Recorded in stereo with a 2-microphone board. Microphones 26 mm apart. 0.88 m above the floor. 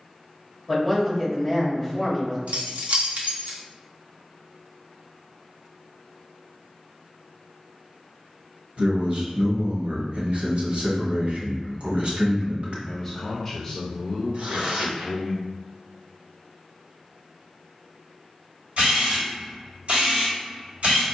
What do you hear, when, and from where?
0.7 s a man speaking: 5° right (ahead or behind), 1.8 m
2.5 s keys jangling: 70° right (ahead or behind), 0.9 m
8.8 s a man speaking: 50° right (ahead or behind), 1.1 m
12.9 s a man speaking: 10° left (ahead or behind), 0.7 m
14.3 s tearing paper: 70° right (ahead or behind), 1.0 m
18.8 s a camera shutter: 75° right (ahead or behind), 1.6 m